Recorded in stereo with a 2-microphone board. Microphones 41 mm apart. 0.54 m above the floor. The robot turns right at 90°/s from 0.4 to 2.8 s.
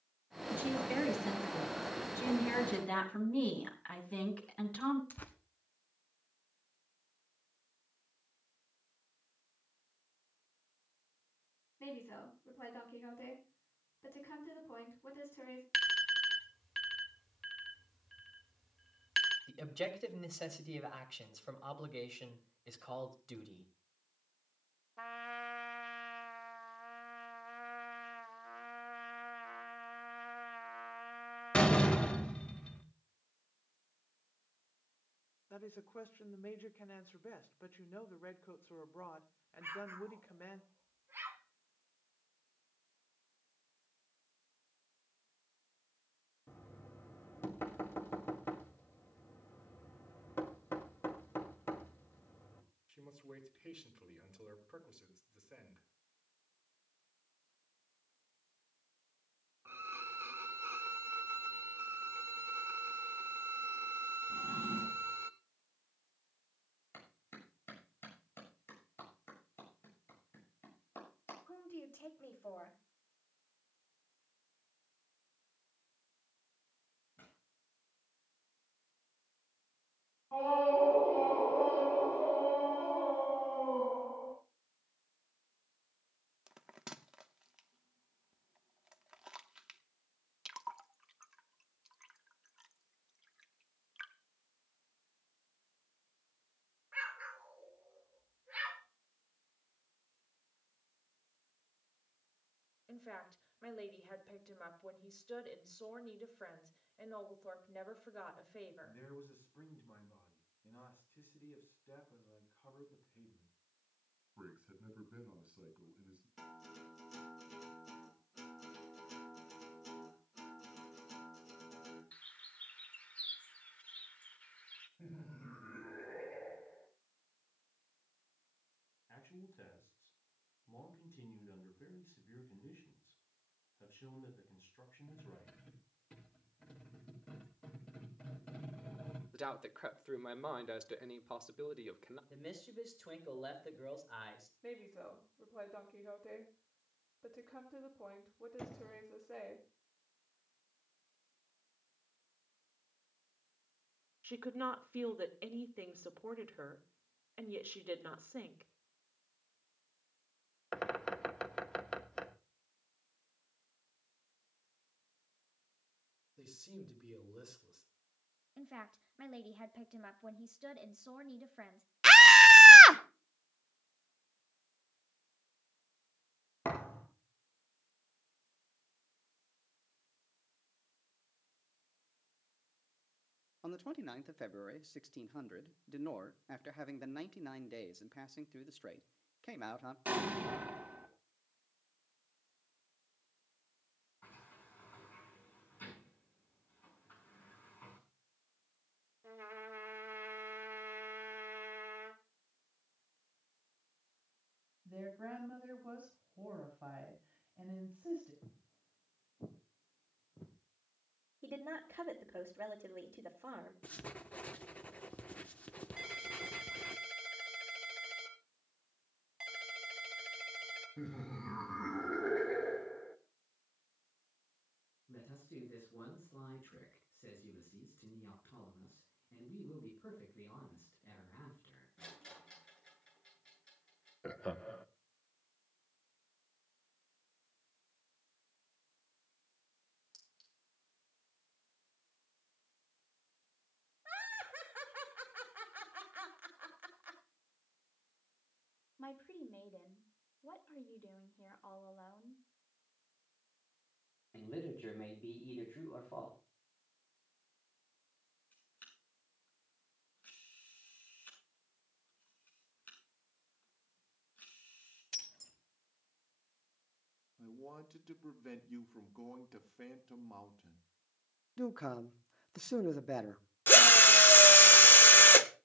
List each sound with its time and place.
0.5 s a woman speaking: 65° right, 7 m; by 5.0 s 145° left, 7 m
5.1 s tearing paper: 50° left (ahead or behind), 1.1 m
11.8 s a woman speaking: 80° left, 8 m
15.7 s an alarm: 5° left (ahead or behind), 1.7 m
19.5 s a man speaking: centre (ahead or behind), 3 m
25.0 s a trumpet: centre (ahead or behind), 0.9 m
31.5 s a door slam: 25° left (ahead or behind), 1.6 m
35.5 s a woman speaking: 55° left (ahead or behind), 1.3 m
39.6 s an explosion: 75° right (ahead or behind), 1.4 m
46.5 s knocking: 75° left (ahead or behind), 2 m
52.9 s a man speaking: 15° right (ahead or behind), 4.5 m
59.6 s a violin: 70° right (ahead or behind), 0.6 m
64.3 s a drawer: 65° left (ahead or behind), 3 m
66.9 s a clap: 75° left (ahead or behind), 7.5 m
71.5 s a woman speaking: 70° left (ahead or behind), 2.5 m
77.2 s a pop: 50° left (ahead or behind), 7 m
80.3 s a scream: 60° left (ahead or behind), 6.5 m
86.5 s a bell: 20° right (ahead or behind), 0.8 m
90.5 s a splash: 15° right (ahead or behind), 0.9 m
96.9 s an explosion: 35° right (ahead or behind), 5 m
102.9 s a woman speaking: 10° left (ahead or behind), 3 m
108.8 s a man speaking: 65° left (ahead or behind), 9 m
114.4 s a man speaking: 30° right (ahead or behind), 6.5 m
116.4 s a guitar: centre (ahead or behind), 6 m
122.1 s a bird: 35° left (ahead or behind), 0.9 m
125.0 s laughter: 30° left (ahead or behind), 4 m
129.1 s a man speaking: 80° left, 7.5 m
135.1 s cutlery clinking: 25° left (ahead or behind), 6.5 m
139.3 s a man speaking: 20° right (ahead or behind), 1.3 m
142.3 s a man speaking: 5° right (ahead or behind), 3 m
144.6 s a woman speaking: 5° right (ahead or behind), 2 m
148.6 s a squeak: 25° left (ahead or behind), 0.5 m
154.2 s a woman speaking: 60° right (ahead or behind), 1.5 m
160.7 s a bird: 20° left (ahead or behind), 1.0 m
166.4 s a man speaking: 10° right (ahead or behind), 4.5 m
168.6 s a woman speaking: 20° right (ahead or behind), 0.9 m
172.0 s a scream: 15° right (ahead or behind), 0.7 m
176.7 s a thud: 65° left (ahead or behind), 5 m
183.6 s a man speaking: centre (ahead or behind), 0.6 m
190.1 s an explosion: 45° right (ahead or behind), 3 m
194.2 s a sliding door: 50° left (ahead or behind), 7.5 m
199.2 s a trumpet: 85° right, 2.5 m
204.8 s a woman speaking: 40° right (ahead or behind), 4.5 m
208.4 s footsteps: 75° left (ahead or behind), 2.5 m; by 210.6 s 30° left (ahead or behind), 1.7 m
211.4 s a woman speaking: 70° right (ahead or behind), 2 m
213.8 s writing: 35° left (ahead or behind), 0.8 m
216.0 s a ringtone: 15° right (ahead or behind), 4 m
221.0 s laughter: 15° left (ahead or behind), 1.3 m
225.1 s a man speaking: 70° left (ahead or behind), 9 m
232.0 s a rattle: 20° left (ahead or behind), 9.5 m
234.2 s laughter: 25° left (ahead or behind), 0.8 m
240.1 s a clink: 10° left (ahead or behind), 4.5 m
244.1 s laughter: 55° right (ahead or behind), 3 m
249.0 s a woman speaking: 60° left (ahead or behind), 1.7 m
254.3 s a man speaking: 70° left (ahead or behind), 3 m
258.5 s a camera shutter: 45° left (ahead or behind), 7 m
265.1 s breaking glass: 10° left (ahead or behind), 6 m
267.4 s a man speaking: 10° right (ahead or behind), 1.2 m
271.6 s a man speaking: 10° left (ahead or behind), 0.7 m
273.7 s a drill: 55° left (ahead or behind), 0.6 m